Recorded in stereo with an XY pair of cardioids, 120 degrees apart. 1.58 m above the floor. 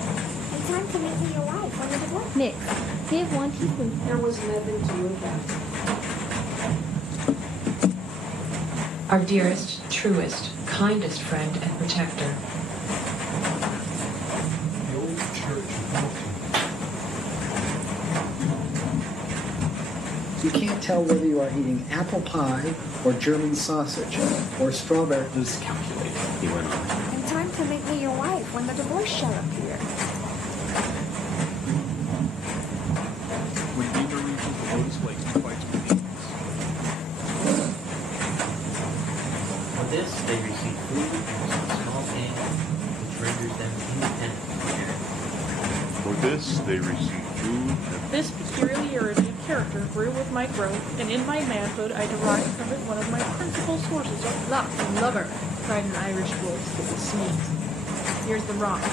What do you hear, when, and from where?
0.5 s a woman speaking: 65° left, 1.2 m
2.4 s a woman speaking: 15° left, 0.7 m
4.1 s a woman speaking: 25° right, 4.5 m
9.1 s a woman speaking: 45° right, 7 m
14.9 s a man speaking: 65° right, 8 m
16.5 s a clap: 50° right, 4.5 m
20.4 s a man speaking: straight ahead, 2.5 m
25.3 s a man speaking: 40° left, 1.5 m
27.1 s a woman speaking: 60° left, 1.3 m
33.7 s a man speaking: 55° left, 0.8 m
39.8 s a man speaking: 60° right, 6 m
46.0 s a man speaking: 10° right, 1.2 m
48.1 s a woman speaking: 35° right, 1.4 m
54.5 s a woman speaking: 5° left, 1.6 m